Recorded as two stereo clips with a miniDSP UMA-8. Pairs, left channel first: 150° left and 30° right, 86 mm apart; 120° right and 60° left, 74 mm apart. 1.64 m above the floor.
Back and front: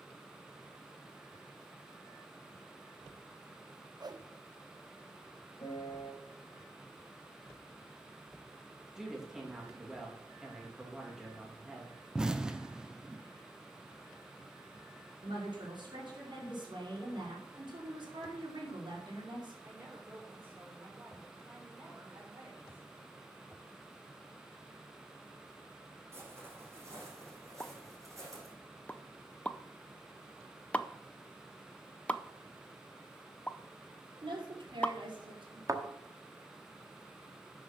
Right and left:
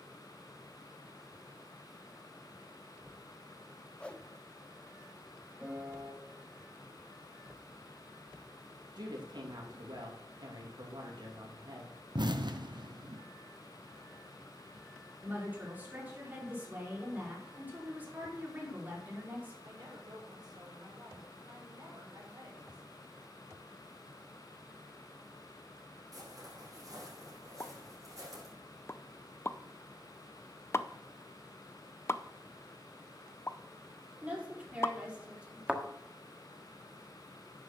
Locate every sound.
4.0 s a whoosh: 50° right, 0.8 m
5.6 s a piano: 140° left, 2.5 m
9.0 s a woman speaking: 55° left, 3 m
12.2 s an explosion: 50° left, 0.8 m
15.2 s a woman speaking: 5° right, 5 m
19.6 s a woman speaking: 35° left, 5.5 m
26.1 s footsteps: 30° left, 5 m; by 28.5 s 20° left, 6.5 m
27.6 s a pop: 145° right, 0.6 m
34.2 s a woman speaking: 10° right, 4.5 m
35.7 s a thud: 5° right, 1.3 m